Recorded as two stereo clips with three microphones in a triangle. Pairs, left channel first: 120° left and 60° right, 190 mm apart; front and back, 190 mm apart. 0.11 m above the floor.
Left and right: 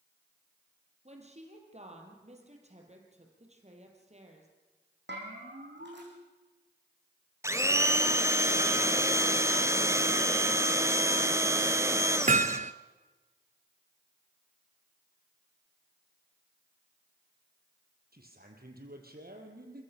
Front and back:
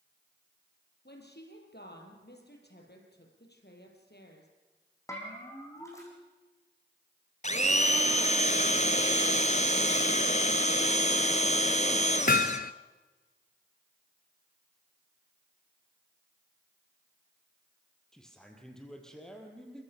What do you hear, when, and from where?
1.1 s a woman speaking: 10° right, 3.5 m
5.1 s a bell: 75° right, 4.5 m
7.4 s a blender: 5° left, 1.0 m
12.3 s hammering: 20° right, 0.5 m
18.1 s a man speaking: 85° right, 3.5 m